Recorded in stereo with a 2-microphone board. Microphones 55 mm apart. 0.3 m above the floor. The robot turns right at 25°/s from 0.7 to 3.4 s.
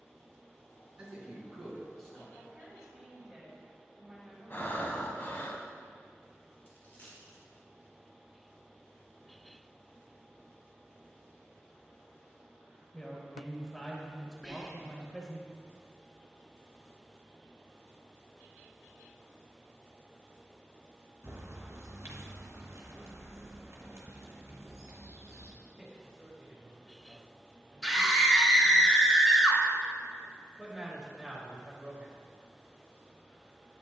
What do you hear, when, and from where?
1.0 s a man speaking: 15° right (ahead or behind), 2.5 m; by 2.2 s 10° left (ahead or behind), 2.5 m
2.4 s a woman speaking: 20° right (ahead or behind), 2.0 m; by 5.5 s centre (ahead or behind), 2.0 m
4.5 s breathing: 45° left (ahead or behind), 1.1 m
6.7 s a dropped coin: 35° left (ahead or behind), 1.7 m
12.9 s a woman speaking: 15° left (ahead or behind), 0.9 m
14.4 s whispering: 10° left (ahead or behind), 1.8 m
21.2 s a bird: 50° right (ahead or behind), 1.2 m
25.6 s a man speaking: 25° right (ahead or behind), 1.7 m
27.8 s a scream: 15° left (ahead or behind), 1.5 m
30.6 s a man speaking: 5° right (ahead or behind), 1.4 m